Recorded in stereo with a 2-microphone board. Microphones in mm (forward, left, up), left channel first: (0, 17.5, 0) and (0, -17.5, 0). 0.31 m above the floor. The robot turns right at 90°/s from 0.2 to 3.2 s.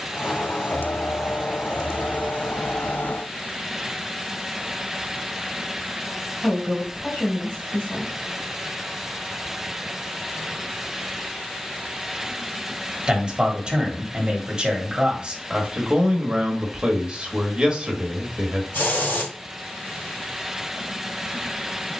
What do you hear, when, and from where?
6.4 s a woman speaking: 35° left (ahead or behind), 1.8 m
13.1 s a man speaking: 25° right (ahead or behind), 1.3 m
15.5 s a man speaking: 25° right (ahead or behind), 1.3 m
18.7 s a hiss: 80° left, 2.5 m